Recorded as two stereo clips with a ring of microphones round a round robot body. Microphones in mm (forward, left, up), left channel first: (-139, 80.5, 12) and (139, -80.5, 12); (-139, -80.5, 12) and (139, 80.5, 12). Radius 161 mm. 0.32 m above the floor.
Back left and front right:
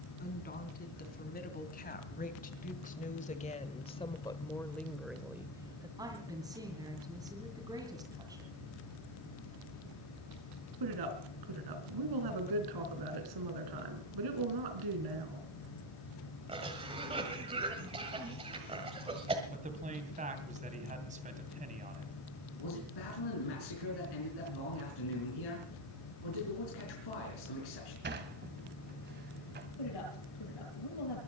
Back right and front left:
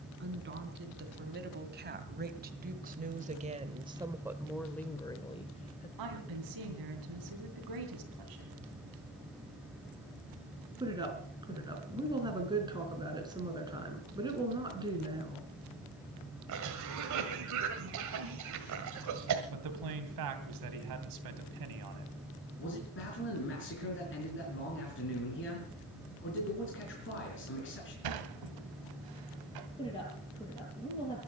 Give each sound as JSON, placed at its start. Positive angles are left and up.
{"t": 0.2, "sound": "a woman speaking", "azimuth_deg": 85, "distance_m": 3.0}
{"t": 6.0, "sound": "a woman speaking", "azimuth_deg": 50, "distance_m": 2.5}
{"t": 10.8, "sound": "a woman speaking", "azimuth_deg": -45, "distance_m": 4.0}
{"t": 16.5, "sound": "a cough", "azimuth_deg": 40, "distance_m": 1.6}
{"t": 19.5, "sound": "a man speaking", "azimuth_deg": 35, "distance_m": 2.5}
{"t": 22.6, "sound": "a man speaking", "azimuth_deg": 155, "distance_m": 5.0}
{"t": 28.0, "sound": "a sliding door", "azimuth_deg": 30, "distance_m": 1.3}
{"t": 29.8, "sound": "a woman speaking", "azimuth_deg": 135, "distance_m": 9.0}